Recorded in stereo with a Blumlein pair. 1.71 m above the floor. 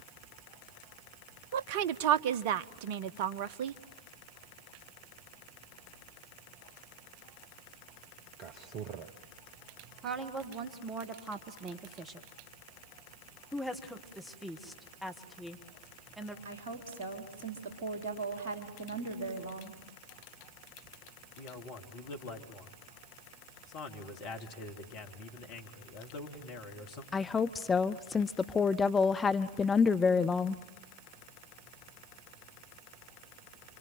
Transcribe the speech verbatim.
What kind of talk is that? Demanded Thong roughly. Casurra. Harlingworth once more the pompous bank official. Who has cooked this feast? Asked he. And the I hope so, since the poor devil hadn't been under very long. We are one. We live like one. Sonia was agitated again, and even angry, as though canary or something. I hope so, since the poor devil hadn't been under very long.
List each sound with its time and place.
1.5 s a woman speaking: 50° right, 0.7 m
8.4 s a man speaking: 40° right, 1.1 m
10.0 s a woman speaking: 25° right, 1.6 m
13.5 s a woman speaking: straight ahead, 2 m
16.4 s a woman speaking: 60° right, 3.5 m
21.4 s a man speaking: 45° left, 3 m
27.1 s a woman speaking: 15° left, 0.7 m